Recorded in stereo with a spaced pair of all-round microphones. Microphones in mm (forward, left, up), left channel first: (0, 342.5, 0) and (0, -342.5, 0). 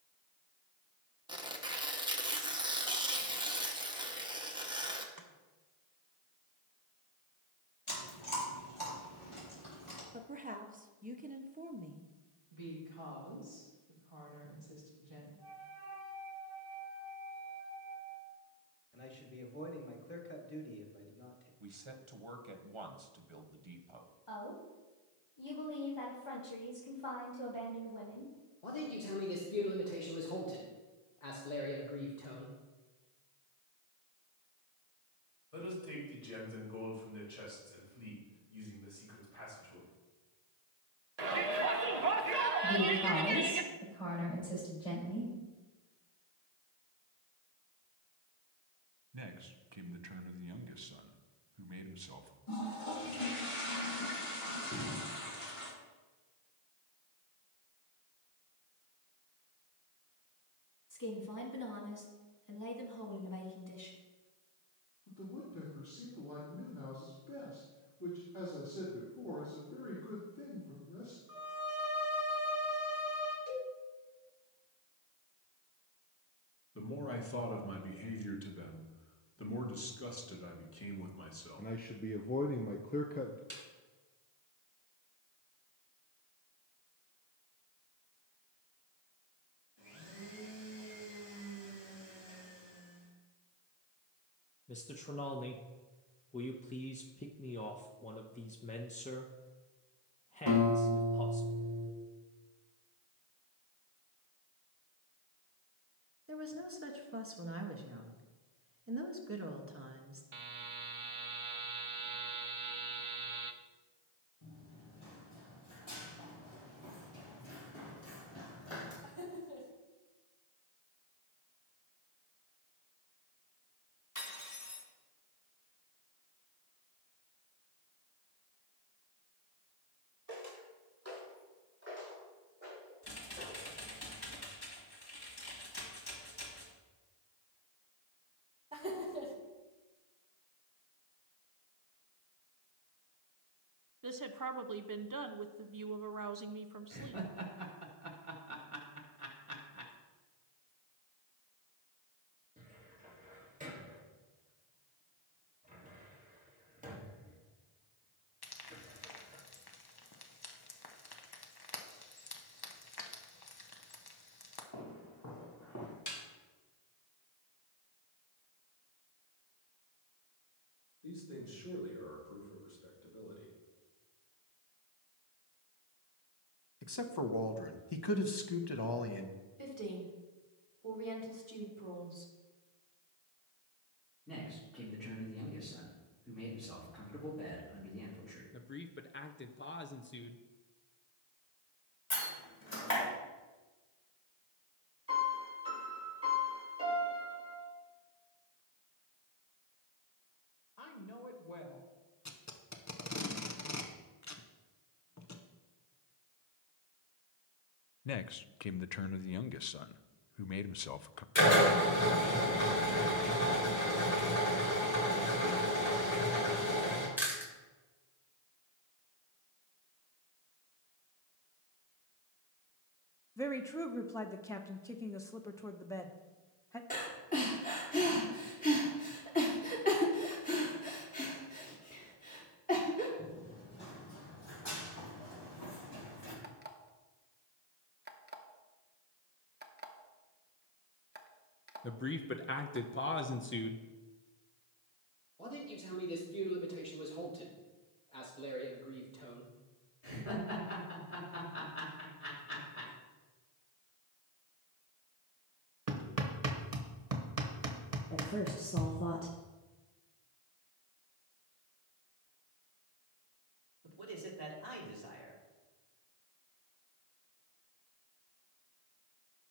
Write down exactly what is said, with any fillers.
But perhaps you can inform me. Because, the coroner insisted gently. And I should be avoiding my clear-cut duty if I did not take... We set to work at once to build the depot. Oh? You believe that effrontery is confined to abandoned women? Why didn't you tell me this speed limitation was halted? Asked Larry in a grieved tone. Let us take the gems and gold from their chests and flee, using the secret passageway. Because, the coroner insisted gently. Next came the turn of the youngest son, who made himself. Skin fine bananas and lay them whole in a baking dish. But the woodpeckers seem to like new houses best, which, as I said before, is a very good thing for the rest. The more I thought of my behavior to them, the more disgusted I became with myself. And I should be avoiding my clear-cut... Mister Trelawney, will you please pick me off one of these men, sir? Hands, if possible. There was no such fuss when I was young. In those good old times... This had probably been done with the view of arousing me from sleep. These things surely are a proof of respectability. Except for Waldron. He could have scooped it all in. Fifteen. Oriental stewed prawns. Next came the turn of the youngest son, who made himself a comfortable bed under the apple tree. A brief but active pause ensued. I know it well. Next came the turn of the youngest son, who made himself a cup. Very true, replied the captain, kicking a slipper toward the bed. Had A brief but active pause ensued. Why didn't you tell me this feudal limitation was halted? Asked Larry in a grieved tone. At first, Saul thought. But what is it that I desire?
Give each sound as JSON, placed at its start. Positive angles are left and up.
{"t": 1.3, "sound": "tearing paper", "side_deg": -5, "distance_m": 1.0}
{"t": 5.2, "sound": "chopping", "side_deg": -30, "distance_m": 1.1}
{"t": 7.9, "sound": "chewing", "side_deg": 45, "distance_m": 4.5}
{"t": 10.1, "sound": "a woman speaking", "side_deg": -10, "distance_m": 0.8}
{"t": 12.5, "sound": "a woman speaking", "side_deg": 55, "distance_m": 4.0}
{"t": 15.4, "sound": "a flute", "side_deg": 75, "distance_m": 2.5}
{"t": 18.9, "sound": "a man speaking", "side_deg": 15, "distance_m": 1.8}
{"t": 21.6, "sound": "a man speaking", "side_deg": -45, "distance_m": 1.1}
{"t": 24.3, "sound": "a woman speaking", "side_deg": 40, "distance_m": 1.4}
{"t": 28.6, "sound": "a man speaking", "side_deg": 80, "distance_m": 1.5}
{"t": 35.5, "sound": "a man speaking", "side_deg": 75, "distance_m": 5.0}
{"t": 41.2, "sound": "a shout", "side_deg": -65, "distance_m": 1.1}
{"t": 42.6, "sound": "a woman speaking", "side_deg": 75, "distance_m": 5.0}
{"t": 49.1, "sound": "a man speaking", "side_deg": -40, "distance_m": 0.9}
{"t": 52.5, "sound": "a toilet flushing", "side_deg": 50, "distance_m": 2.5}
{"t": 54.7, "sound": "an explosion", "side_deg": 20, "distance_m": 5.0}
{"t": 60.9, "sound": "a woman speaking", "side_deg": 25, "distance_m": 2.5}
{"t": 65.1, "sound": "a man speaking", "side_deg": 40, "distance_m": 3.0}
{"t": 71.3, "sound": "a violin", "side_deg": -60, "distance_m": 1.9}
{"t": 73.5, "sound": "a cowbell", "side_deg": -45, "distance_m": 4.0}
{"t": 76.8, "sound": "a man speaking", "side_deg": 20, "distance_m": 1.5}
{"t": 81.6, "sound": "a man speaking", "side_deg": 15, "distance_m": 0.5}
{"t": 83.5, "sound": "a snare drum", "side_deg": -20, "distance_m": 1.9}
{"t": 89.8, "sound": "a blender", "side_deg": 50, "distance_m": 3.5}
{"t": 94.7, "sound": "a man speaking", "side_deg": 10, "distance_m": 0.6}
{"t": 100.5, "sound": "a guitar", "side_deg": 75, "distance_m": 4.0}
{"t": 106.3, "sound": "a woman speaking", "side_deg": -20, "distance_m": 1.4}
{"t": 110.3, "sound": "a buzzer", "side_deg": -45, "distance_m": 0.6}
{"t": 114.4, "sound": "running footsteps", "side_deg": 55, "distance_m": 3.0}
{"t": 119.0, "sound": "laughter", "side_deg": 45, "distance_m": 2.5}
{"t": 124.2, "sound": "cutlery clinking", "side_deg": 30, "distance_m": 3.0}
{"t": 130.3, "sound": "footsteps", "side_deg": -25, "distance_m": 2.0}
{"t": 133.0, "sound": "typing on a keyboard", "side_deg": 35, "distance_m": 2.0}
{"t": 138.7, "sound": "laughter", "side_deg": -10, "distance_m": 2.5}
{"t": 144.0, "sound": "a woman speaking", "side_deg": -30, "distance_m": 0.6}
{"t": 146.9, "sound": "laughter", "side_deg": -50, "distance_m": 2.0}
{"t": 152.6, "sound": "a cupboard door", "side_deg": -10, "distance_m": 1.7}
{"t": 158.4, "sound": "frying", "side_deg": 35, "distance_m": 0.9}
{"t": 164.7, "sound": "footsteps", "side_deg": 35, "distance_m": 2.5}
{"t": 166.1, "sound": "a snare drum", "side_deg": 55, "distance_m": 2.0}
{"t": 171.0, "sound": "a man speaking", "side_deg": 80, "distance_m": 2.5}
{"t": 176.8, "sound": "a man speaking", "side_deg": 35, "distance_m": 0.9}
{"t": 179.6, "sound": "a woman speaking", "side_deg": -45, "distance_m": 2.5}
{"t": 184.3, "sound": "a man speaking", "side_deg": 0, "distance_m": 3.5}
{"t": 188.5, "sound": "a man speaking", "side_deg": 20, "distance_m": 0.5}
{"t": 192.1, "sound": "a door slam", "side_deg": 75, "distance_m": 3.0}
{"t": 195.1, "sound": "a piano", "side_deg": -10, "distance_m": 4.0}
{"t": 200.8, "sound": "a woman speaking", "side_deg": 70, "distance_m": 1.7}
{"t": 202.2, "sound": "tape being pulled", "side_deg": 25, "distance_m": 0.8}
{"t": 208.1, "sound": "a man speaking", "side_deg": 80, "distance_m": 0.6}
{"t": 211.3, "sound": "a drill", "side_deg": 65, "distance_m": 3.5}
{"t": 217.2, "sound": "chewing", "side_deg": -5, "distance_m": 2.5}
{"t": 223.4, "sound": "a woman speaking", "side_deg": 5, "distance_m": 0.8}
{"t": 226.9, "sound": "breathing", "side_deg": 10, "distance_m": 1.7}
{"t": 233.2, "sound": "running footsteps", "side_deg": 5, "distance_m": 2.5}
{"t": 236.4, "sound": "an alarm clock", "side_deg": -15, "distance_m": 0.9}
{"t": 241.8, "sound": "a man speaking", "side_deg": 20, "distance_m": 0.6}
{"t": 245.4, "sound": "a man speaking", "side_deg": 10, "distance_m": 5.0}
{"t": 250.0, "sound": "laughter", "side_deg": 60, "distance_m": 4.5}
{"t": 255.9, "sound": "hammering", "side_deg": -65, "distance_m": 1.3}
{"t": 258.1, "sound": "a woman speaking", "side_deg": 20, "distance_m": 1.2}
{"t": 263.8, "sound": "a man speaking", "side_deg": -35, "distance_m": 2.5}